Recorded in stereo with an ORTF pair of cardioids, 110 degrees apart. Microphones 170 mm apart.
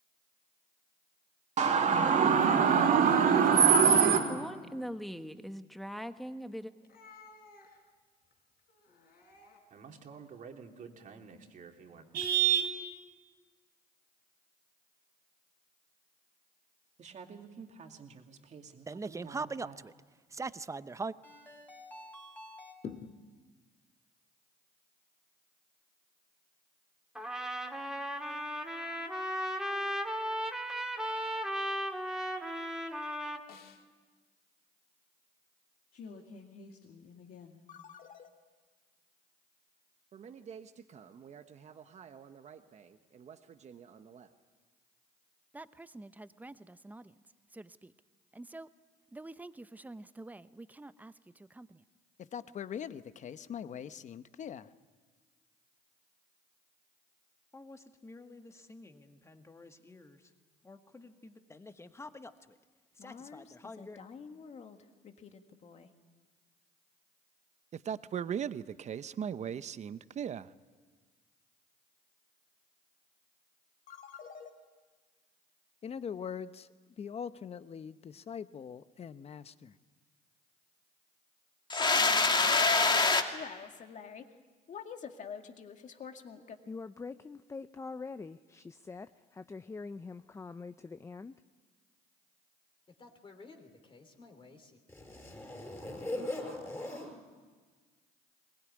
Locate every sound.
1.6 s a siren: 45° right, 2.5 m; by 4.2 s 70° right, 3.5 m
4.3 s a woman speaking: straight ahead, 1.2 m
6.8 s a cat meowing: 65° left, 5 m
9.7 s a man speaking: 50° right, 2.5 m
12.1 s a car horn: 70° right, 4 m
17.0 s a woman speaking: 45° right, 2.5 m
18.9 s a man speaking: 20° right, 0.7 m
21.2 s a ringtone: 10° left, 4.5 m
22.8 s a thud: 40° left, 1.4 m
27.1 s a trumpet: 5° right, 2 m
33.5 s a snare drum: 65° left, 2 m
35.9 s a woman speaking: 65° left, 2.5 m
37.7 s a ringtone: 50° left, 1.8 m
40.1 s a man speaking: 45° right, 1.1 m
45.5 s a woman speaking: 10° right, 0.8 m
52.2 s a man speaking: 45° left, 0.9 m
57.5 s a woman speaking: 15° left, 2 m
61.5 s a man speaking: 15° left, 1.2 m
63.0 s a woman speaking: 40° left, 2 m
67.7 s a man speaking: 45° right, 0.8 m
73.9 s a ringtone: 60° left, 3 m
75.8 s a man speaking: 35° left, 0.8 m
81.7 s a scream: 25° left, 2.5 m
83.3 s a woman speaking: 45° left, 2 m
86.7 s a woman speaking: 15° left, 0.5 m
92.9 s a man speaking: 30° left, 3.5 m
94.9 s a zipper: 15° left, 6 m